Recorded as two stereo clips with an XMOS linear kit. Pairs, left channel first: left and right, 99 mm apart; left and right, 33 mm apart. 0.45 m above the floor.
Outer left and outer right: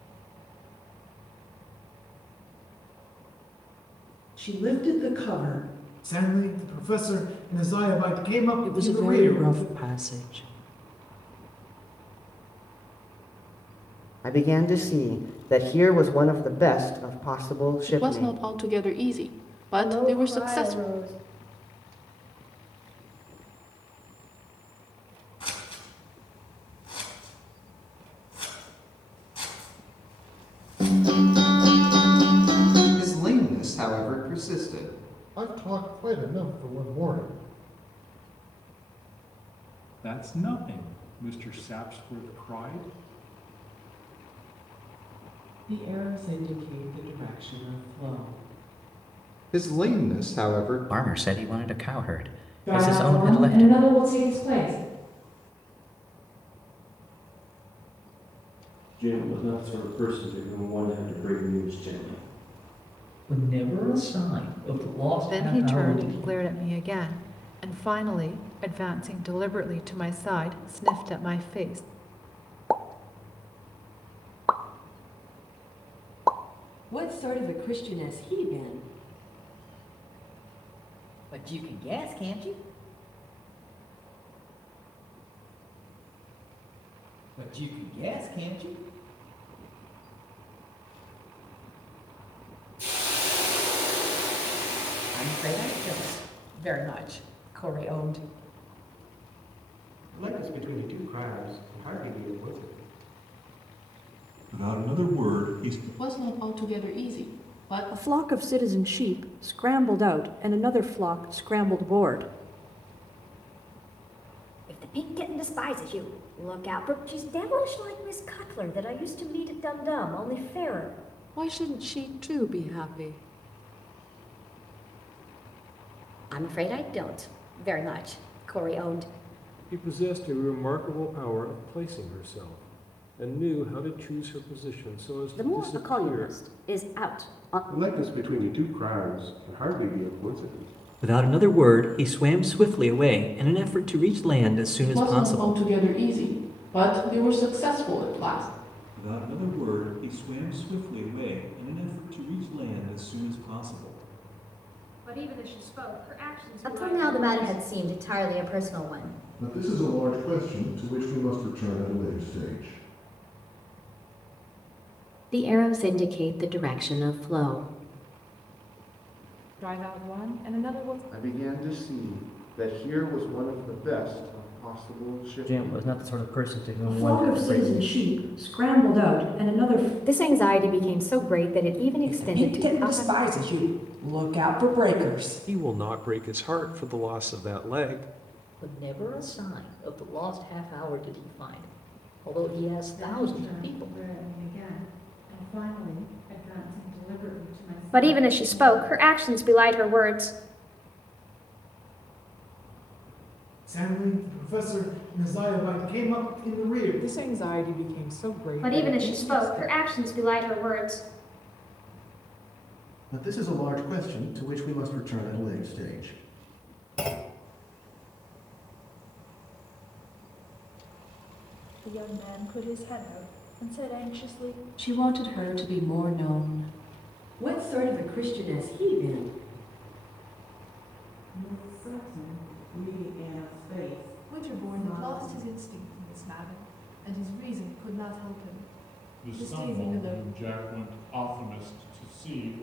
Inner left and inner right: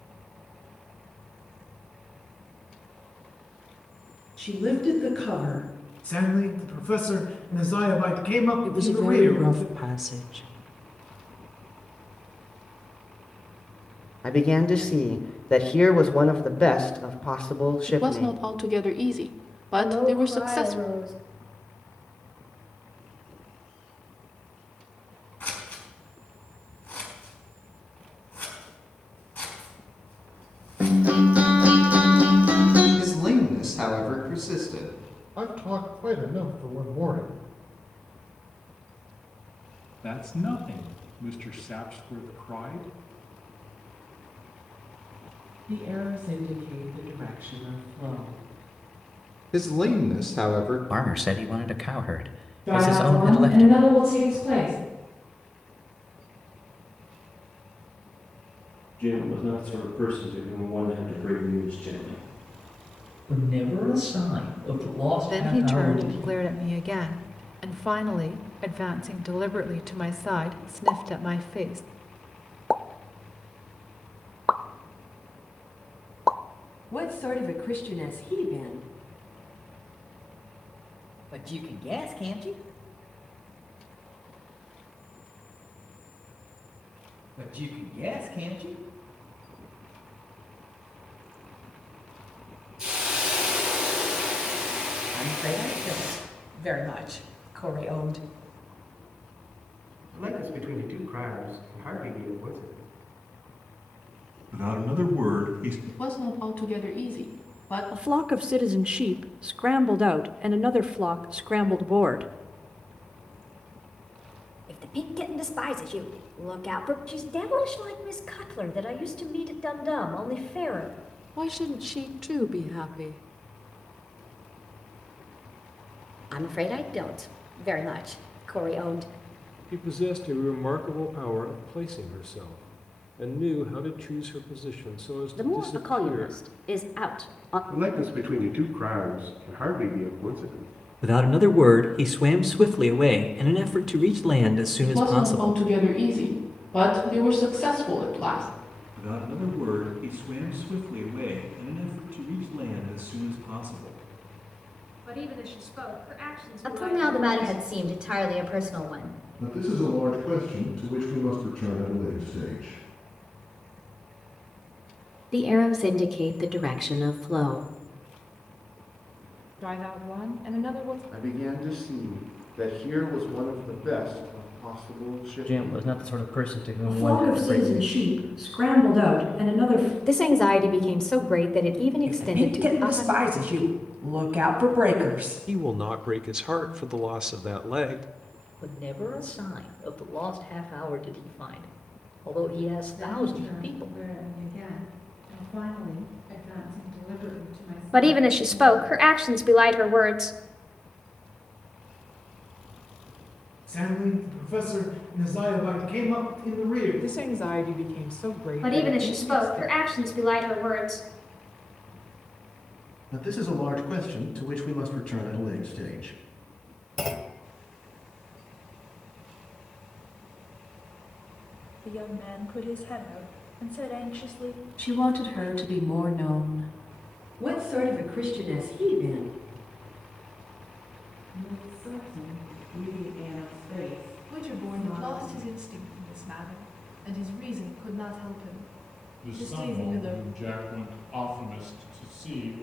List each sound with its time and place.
4.4 s a woman speaking: 10° left (ahead or behind), 7 m
6.0 s a man speaking: 50° left (ahead or behind), 4 m
8.6 s a woman speaking: 5° right (ahead or behind), 1.5 m
14.2 s a man speaking: 30° left (ahead or behind), 1.2 m
17.9 s a woman speaking: centre (ahead or behind), 0.9 m
19.8 s a woman speaking: 15° right (ahead or behind), 2.5 m
25.4 s scissors: 60° left (ahead or behind), 4.5 m
30.8 s a guitar: 50° right (ahead or behind), 3.5 m
33.0 s a man speaking: 5° right (ahead or behind), 4 m
35.4 s a man speaking: 50° right (ahead or behind), 1.9 m
40.0 s a man speaking: 35° left (ahead or behind), 2.5 m
45.7 s a woman speaking: 65° right (ahead or behind), 2.5 m
49.5 s a man speaking: 10° left (ahead or behind), 1.3 m
50.9 s a man speaking: 5° right (ahead or behind), 1.5 m
52.7 s a woman speaking: 15° left (ahead or behind), 8.5 m
59.0 s a man speaking: 35° left (ahead or behind), 7 m
63.3 s a man speaking: centre (ahead or behind), 8.5 m
65.3 s a woman speaking: 5° right (ahead or behind), 1.1 m
70.9 s a pop: 10° right (ahead or behind), 0.5 m
76.9 s a woman speaking: 70° left (ahead or behind), 2.5 m
81.3 s a man speaking: 5° left (ahead or behind), 1.8 m
87.4 s a man speaking: 40° right (ahead or behind), 7 m
92.8 s a hiss: 15° right (ahead or behind), 8 m
95.1 s a woman speaking: 5° right (ahead or behind), 2.5 m
100.1 s a man speaking: 75° right (ahead or behind), 4.5 m
104.5 s a man speaking: 65° right (ahead or behind), 3.5 m
105.9 s a woman speaking: 60° left (ahead or behind), 3 m
107.9 s a woman speaking: 30° right (ahead or behind), 0.8 m
114.7 s a woman speaking: 10° left (ahead or behind), 1.7 m
117.1 s a woman speaking: 20° left (ahead or behind), 1.9 m
121.4 s a woman speaking: 5° right (ahead or behind), 0.9 m
126.3 s a woman speaking: centre (ahead or behind), 1.0 m
129.7 s a man speaking: 20° left (ahead or behind), 1.1 m
135.4 s a woman speaking: 30° left (ahead or behind), 1.0 m
137.7 s a man speaking: 55° right (ahead or behind), 4 m
141.0 s a man speaking: 5° right (ahead or behind), 1.1 m
144.8 s a woman speaking: 25° left (ahead or behind), 10 m
149.0 s a man speaking: 70° right (ahead or behind), 4 m
155.1 s a woman speaking: 15° right (ahead or behind), 4 m
156.6 s a woman speaking: 30° right (ahead or behind), 2 m
159.4 s a man speaking: 20° left (ahead or behind), 5.5 m
165.3 s a woman speaking: 5° right (ahead or behind), 1.1 m
169.6 s a woman speaking: 10° right (ahead or behind), 1.7 m
171.1 s a man speaking: 10° left (ahead or behind), 5 m
175.5 s a man speaking: 30° left (ahead or behind), 1.6 m
176.9 s a woman speaking: 5° right (ahead or behind), 4.5 m
180.1 s a woman speaking: 20° left (ahead or behind), 1.4 m
182.1 s a woman speaking: 55° right (ahead or behind), 2.5 m
185.5 s a man speaking: 20° right (ahead or behind), 0.9 m
188.6 s a man speaking: 45° left (ahead or behind), 1.8 m
193.0 s a woman speaking: 15° left (ahead or behind), 6.5 m
197.9 s a woman speaking: 20° right (ahead or behind), 0.9 m
203.7 s a man speaking: 30° left (ahead or behind), 8 m
207.0 s a woman speaking: 45° left (ahead or behind), 1.7 m
208.6 s a woman speaking: 10° left (ahead or behind), 3 m
213.1 s a man speaking: 35° left (ahead or behind), 4 m
217.0 s a clunk: 5° left (ahead or behind), 1.2 m
221.8 s a woman speaking: 55° left (ahead or behind), 2.5 m
224.8 s a woman speaking: 65° left (ahead or behind), 3 m
227.4 s a woman speaking: 20° right (ahead or behind), 6.5 m
231.3 s a woman speaking: 30° left (ahead or behind), 6.5 m
234.3 s a woman speaking: 25° right (ahead or behind), 4 m
239.2 s a man speaking: centre (ahead or behind), 9.5 m